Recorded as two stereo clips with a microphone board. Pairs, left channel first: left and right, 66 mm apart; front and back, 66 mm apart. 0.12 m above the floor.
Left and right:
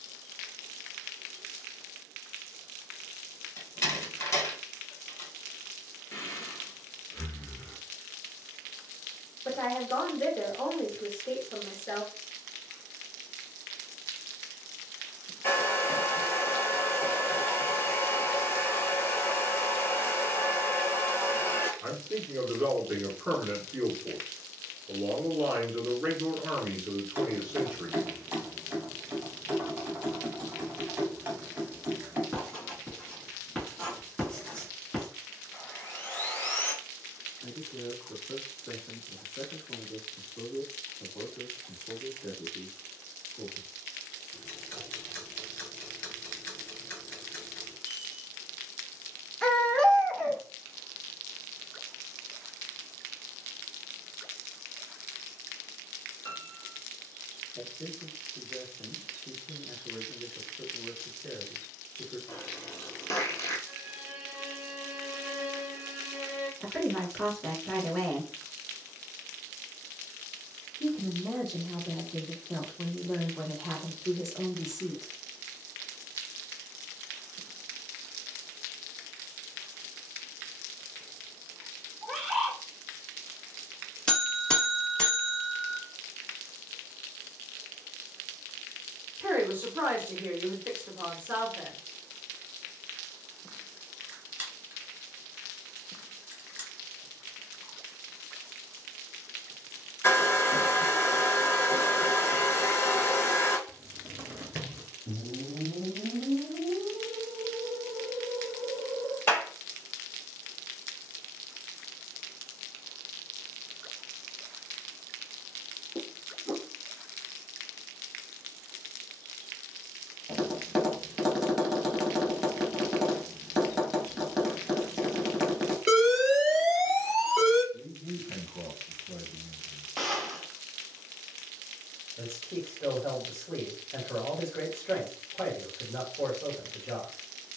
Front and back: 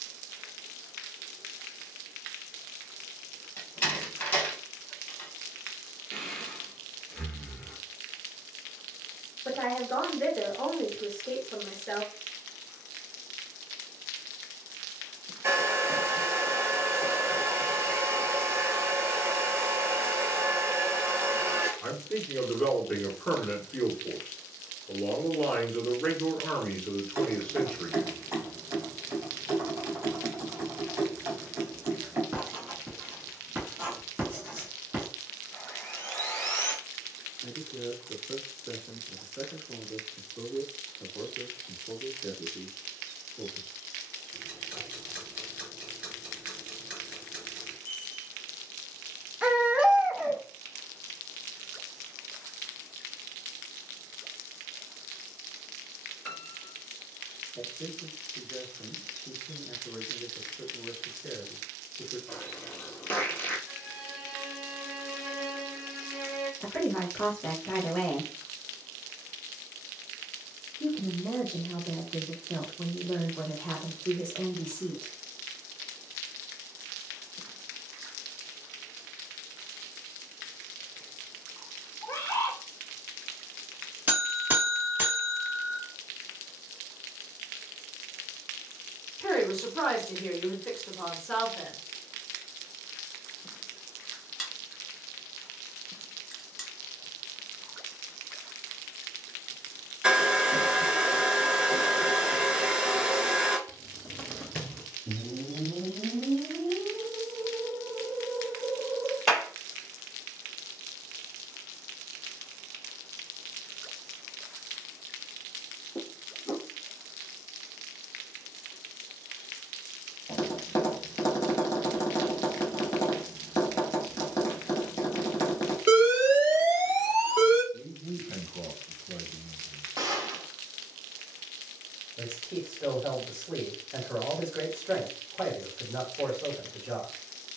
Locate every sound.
3.6 s a door slam: 60° left, 1.4 m
6.1 s breathing: 80° left, 1.0 m
9.4 s a woman speaking: 70° left, 1.4 m
15.4 s a hair dryer: 140° left, 0.6 m
21.8 s a man speaking: 50° right, 1.1 m
27.1 s keys jangling: 140° right, 1.2 m
32.3 s writing: 160° left, 1.7 m
35.5 s sawing: 40° left, 1.3 m
37.4 s a man speaking: 90° left, 1.3 m
44.3 s ticking: 115° left, 2 m
47.9 s a chime: 60° left, 1.2 m
49.4 s a baby crying: 145° left, 0.6 m
56.2 s a piano: 80° left, 1.1 m
57.5 s a man speaking: 20° right, 1.1 m
62.3 s a bird: 55° left, 0.9 m
63.7 s a violin: 150° right, 1.2 m
66.6 s a woman speaking: 35° left, 1.3 m
70.8 s a woman speaking: 10° right, 1.1 m
82.0 s a bird: straight ahead, 0.8 m
84.1 s a buzzer: 155° left, 1.6 m
89.2 s a woman speaking: 80° right, 1.2 m
94.4 s a crack: 100° right, 1.6 m
100.0 s a hair dryer: 110° left, 0.5 m
103.7 s a cupboard door: 60° right, 0.7 m
105.1 s a whoosh: 130° left, 1.9 m
109.3 s a clap: 90° left, 1.4 m
116.0 s dishes clattering: 30° left, 1.3 m
120.3 s tapping: straight ahead, 1.0 m
125.9 s an alarm: 165° right, 0.9 m
127.7 s a man speaking: 115° left, 1.7 m
130.0 s a gunshot: straight behind, 0.7 m
132.2 s a man speaking: 120° left, 1.7 m